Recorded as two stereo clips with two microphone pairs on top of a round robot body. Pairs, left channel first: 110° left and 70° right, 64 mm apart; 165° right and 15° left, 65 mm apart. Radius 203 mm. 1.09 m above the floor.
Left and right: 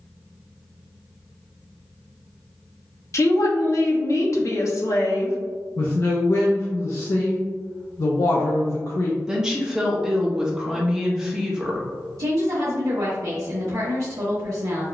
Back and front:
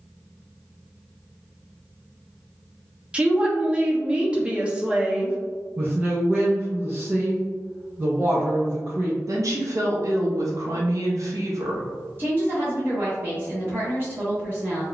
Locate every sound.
3.1 s a woman speaking: 85° left, 0.8 m
5.8 s a man speaking: 75° left, 0.5 m
9.3 s a woman speaking: 10° left, 0.7 m
12.2 s a woman speaking: 40° right, 0.6 m